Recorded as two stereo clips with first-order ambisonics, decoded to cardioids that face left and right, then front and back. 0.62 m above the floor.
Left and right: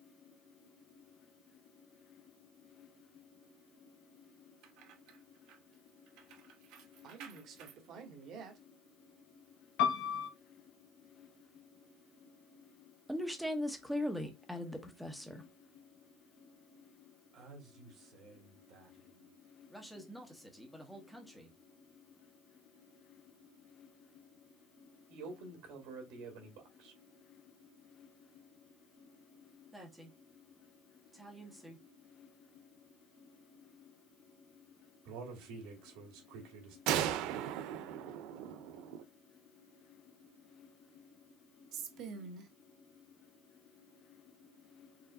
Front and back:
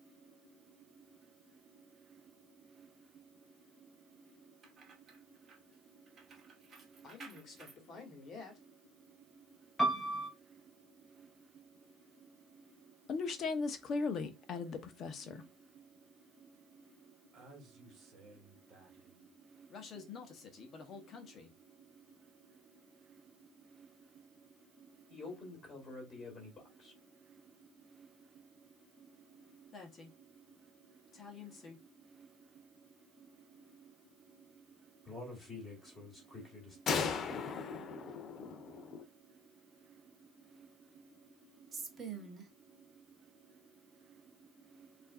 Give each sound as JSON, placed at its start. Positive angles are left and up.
{"t": 4.6, "sound": "keys jangling", "azimuth_deg": -115, "distance_m": 1.1}
{"t": 7.0, "sound": "a man speaking", "azimuth_deg": -50, "distance_m": 1.4}
{"t": 9.8, "sound": "a piano", "azimuth_deg": 80, "distance_m": 1.4}
{"t": 13.1, "sound": "a woman speaking", "azimuth_deg": 0, "distance_m": 0.7}
{"t": 17.3, "sound": "a man speaking", "azimuth_deg": -120, "distance_m": 1.9}
{"t": 19.7, "sound": "a man speaking", "azimuth_deg": 5, "distance_m": 0.9}
{"t": 25.1, "sound": "a man speaking", "azimuth_deg": -75, "distance_m": 2.0}
{"t": 29.7, "sound": "a woman speaking", "azimuth_deg": -5, "distance_m": 1.1}
{"t": 35.0, "sound": "a man speaking", "azimuth_deg": -85, "distance_m": 2.0}
{"t": 36.9, "sound": "a gunshot", "azimuth_deg": -60, "distance_m": 0.5}
{"t": 41.7, "sound": "a woman speaking", "azimuth_deg": -115, "distance_m": 1.0}